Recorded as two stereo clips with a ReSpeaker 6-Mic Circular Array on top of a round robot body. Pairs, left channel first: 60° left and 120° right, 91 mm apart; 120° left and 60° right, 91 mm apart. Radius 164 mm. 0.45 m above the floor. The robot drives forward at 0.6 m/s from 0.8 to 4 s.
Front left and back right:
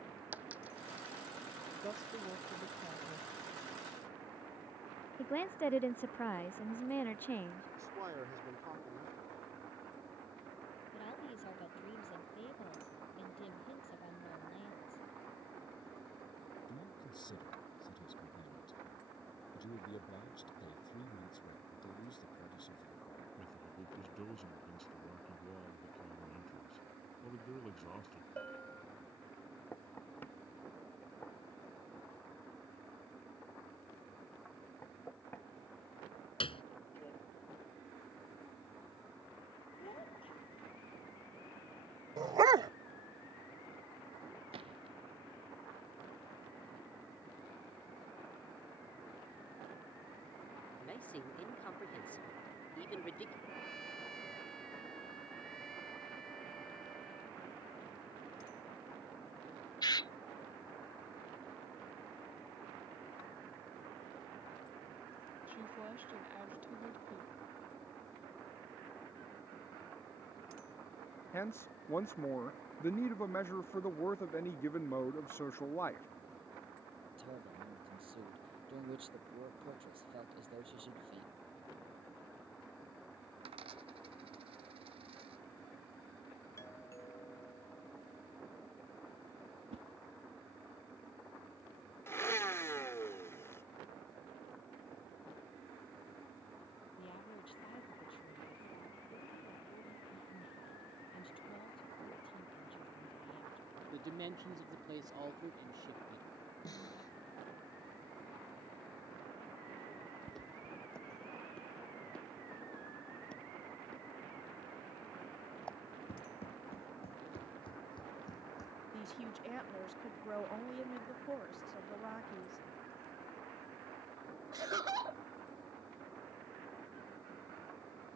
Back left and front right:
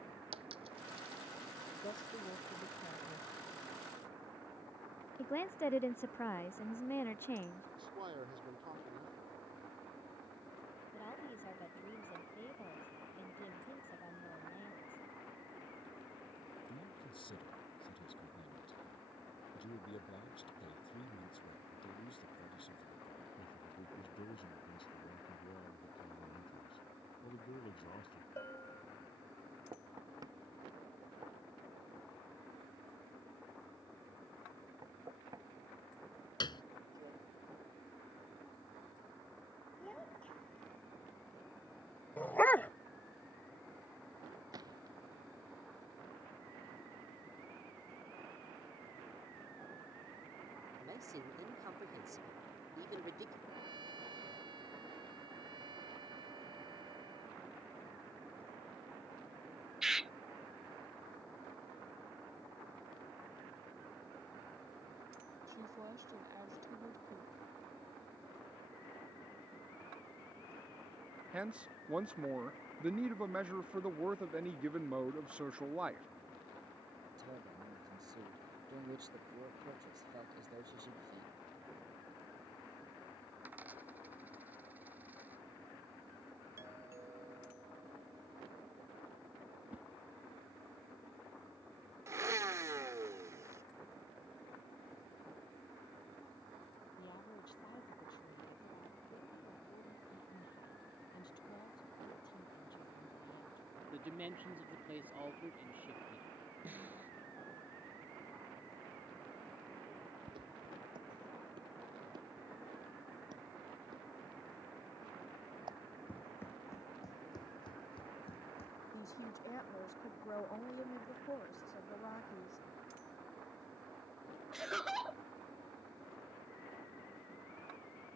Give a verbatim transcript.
Buster woke to the sadness. He glanced at it in surprise, and his manner changed. The squire has been talking of her. But all these are but dreams and fables, and dim hints of unknown lands. Do you consider, said his companion to him, that you would be obliged to pay three months' rent to lose the produce of your garden? Yes, if the book was dozing against the rocky wall before our entrance, while the girl exhausted. Seem incomprehensible, even ridiculous. She flushed and asked to her feet. Hence, once more, the need of a measure for the worth of any given mode of social life. A terrible moment ensued, during which the poor portress felt as though she should faint. The average size of the tree is about thirty or forty feet in height and twelve to fourteen inches in diameter. The dimensions of the place altered and shifted. These huge antlers could grow only amid the forests of the Rockies.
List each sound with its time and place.
0.3 s a dropped coin: 50° right; by 1.3 s 55° right
1.8 s a woman speaking: 155° left; by 3.5 s 160° left
5.2 s a woman speaking: 95° left
7.8 s a man speaking: 70° right
10.9 s a woman speaking: 50° left
16.7 s a man speaking: 95° left
23.4 s a man speaking: 145° left
28.4 s a bell: 115° left
29.7 s knocking: 10° right
36.4 s a piano: 80° left
39.8 s a child speaking: 40° left
42.2 s a dog barking: 170° right
44.5 s a gunshot: 105° right
50.7 s a man speaking: 15° right
53.5 s a trumpet: 25° right
59.8 s a bird: 25° left
65.5 s a woman speaking: 60° right
71.3 s a man speaking: 10° left
77.2 s a man speaking: 105° right
83.4 s a dropped coin: 130° right
86.6 s a doorbell: straight ahead
89.7 s a whoosh: 135° right
92.1 s a blender: 5° right
97.0 s a woman speaking: 80° left
103.9 s a man speaking: 125° right
106.7 s a snare drum: 10° left
110.3 s footsteps: 30° right; by 115.8 s 20° right
116.1 s running footsteps: 45° left; by 118.8 s 115° left
118.9 s a woman speaking: 150° left
124.5 s laughter: 145° right